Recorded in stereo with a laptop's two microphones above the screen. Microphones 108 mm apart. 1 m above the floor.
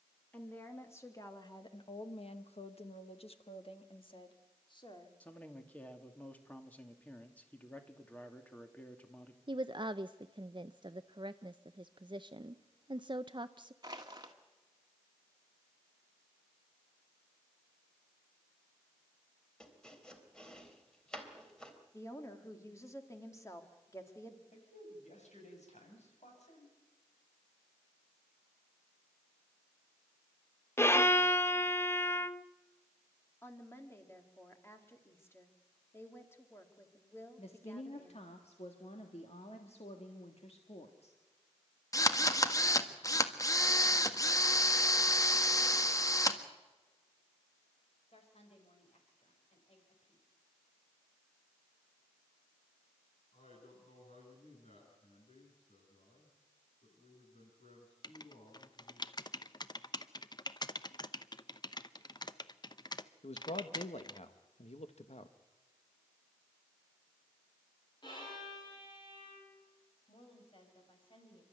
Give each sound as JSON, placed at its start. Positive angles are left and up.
{"t": 0.3, "sound": "a woman speaking", "side_deg": 15, "distance_m": 2.0}
{"t": 5.2, "sound": "a man speaking", "side_deg": 15, "distance_m": 2.5}
{"t": 9.5, "sound": "a woman speaking", "side_deg": -45, "distance_m": 0.5}
{"t": 13.8, "sound": "crushing", "side_deg": -35, "distance_m": 1.6}
{"t": 19.6, "sound": "chopping", "side_deg": 5, "distance_m": 3.5}
{"t": 21.9, "sound": "a woman speaking", "side_deg": 25, "distance_m": 1.9}
{"t": 24.5, "sound": "a man speaking", "side_deg": 85, "distance_m": 7.0}
{"t": 30.8, "sound": "a violin", "side_deg": 20, "distance_m": 0.7}
{"t": 33.4, "sound": "a woman speaking", "side_deg": 20, "distance_m": 2.0}
{"t": 37.4, "sound": "a woman speaking", "side_deg": 65, "distance_m": 1.6}
{"t": 41.9, "sound": "a drill", "side_deg": 30, "distance_m": 1.6}
{"t": 48.1, "sound": "a woman speaking", "side_deg": 65, "distance_m": 5.0}
{"t": 53.3, "sound": "a man speaking", "side_deg": 80, "distance_m": 9.5}
{"t": 58.0, "sound": "writing", "side_deg": 40, "distance_m": 0.8}
{"t": 63.2, "sound": "a man speaking", "side_deg": 70, "distance_m": 1.0}
{"t": 68.0, "sound": "a violin", "side_deg": 45, "distance_m": 6.0}
{"t": 70.1, "sound": "a woman speaking", "side_deg": 50, "distance_m": 5.0}